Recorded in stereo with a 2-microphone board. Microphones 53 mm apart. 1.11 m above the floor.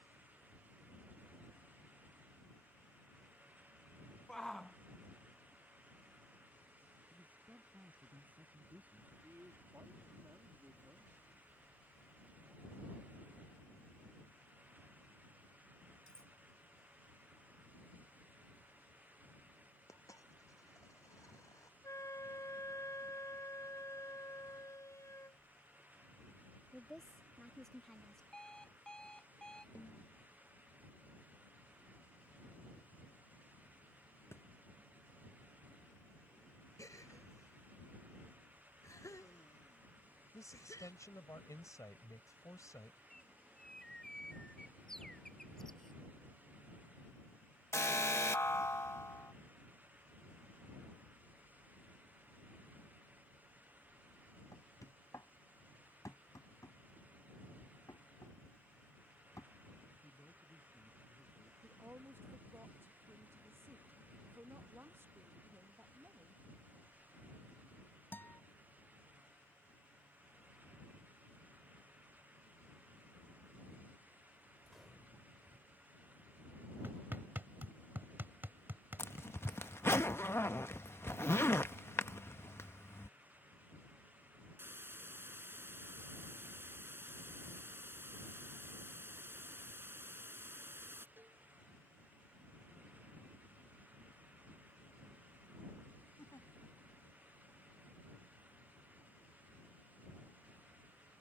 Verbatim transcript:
Wow. The steadfast against such conditions is quite manageable. With this, Matthew's companions. This extension of our insight makes foresight. He almost forgot to cling to the seat, for not one screamed him but many.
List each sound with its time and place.
4.3 s a shout: 10° left (ahead or behind)
7.1 s a man speaking: 30° right (ahead or behind)
9.2 s a man speaking: 60° right (ahead or behind)
16.1 s cutlery clinking: 15° left (ahead or behind)
19.9 s a dropped coin: 80° left
21.8 s a flute: 70° left (ahead or behind)
26.7 s a woman speaking: 10° left (ahead or behind)
28.3 s an alarm clock: 15° left (ahead or behind)
29.8 s a snare drum: 80° left
34.3 s a thud: 55° left (ahead or behind)
36.8 s a gasp: 85° left
40.3 s a man speaking: 80° left
43.1 s a bird: 10° left (ahead or behind)
47.7 s an alarm: 60° left (ahead or behind)
54.5 s knocking: 90° left
60.0 s a man speaking: 45° left (ahead or behind)
61.6 s a woman speaking: 45° right (ahead or behind)
68.1 s a guitar: 40° left (ahead or behind)
74.6 s a gunshot: centre (ahead or behind)
76.8 s hammering: 40° right (ahead or behind)
79.0 s a zipper: 50° left (ahead or behind)
84.6 s a hiss: 45° right (ahead or behind)
91.2 s a cowbell: 40° right (ahead or behind)
96.2 s a giggle: 75° left (ahead or behind)